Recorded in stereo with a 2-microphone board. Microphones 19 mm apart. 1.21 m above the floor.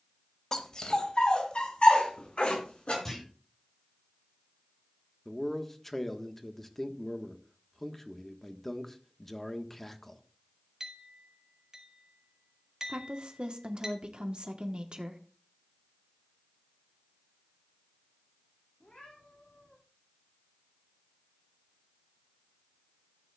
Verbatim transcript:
The words trailed into a distinct murmur, punctuated by Dunk's jarring cackle. Practice this until it becomes second nature.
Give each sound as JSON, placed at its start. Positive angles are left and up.
{"t": 0.5, "sound": "a dog barking", "side_deg": 30, "distance_m": 1.5}
{"t": 3.0, "sound": "a clunk", "side_deg": 30, "distance_m": 6.0}
{"t": 5.2, "sound": "a man speaking", "side_deg": 10, "distance_m": 1.2}
{"t": 10.8, "sound": "a clink", "side_deg": -30, "distance_m": 1.7}
{"t": 12.9, "sound": "a woman speaking", "side_deg": -55, "distance_m": 1.0}
{"t": 18.8, "sound": "a cat meowing", "side_deg": 65, "distance_m": 4.5}